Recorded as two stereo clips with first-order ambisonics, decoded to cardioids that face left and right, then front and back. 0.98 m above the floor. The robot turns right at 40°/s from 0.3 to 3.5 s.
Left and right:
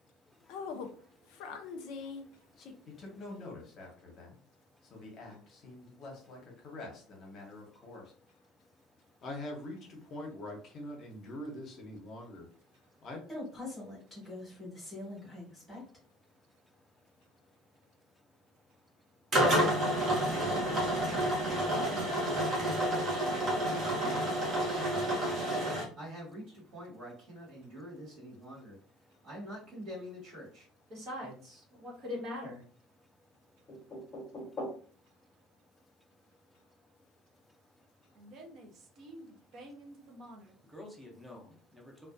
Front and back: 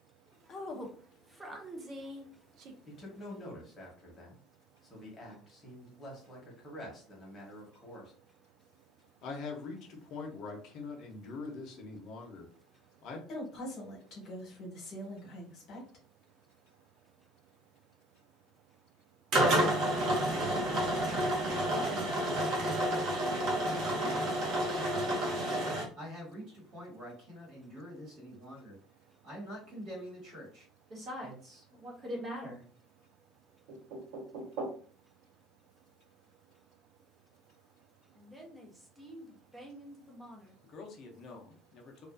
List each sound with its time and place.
0.5 s a woman speaking: 60° left, 0.5 m; by 2.8 s 150° left, 0.5 m
2.9 s a man speaking: 35° left, 0.9 m; by 8.1 s 60° left, 0.9 m
9.2 s a man speaking: 35° left, 0.6 m
13.3 s a woman speaking: straight ahead, 1.0 m
19.3 s a drill: 145° right, 0.7 m
25.9 s a man speaking: 145° right, 1.6 m
30.9 s a woman speaking: 125° right, 1.1 m
33.7 s knocking: 165° left, 1.0 m
38.1 s a woman speaking: 100° right, 0.5 m
40.6 s a man speaking: 10° right, 0.5 m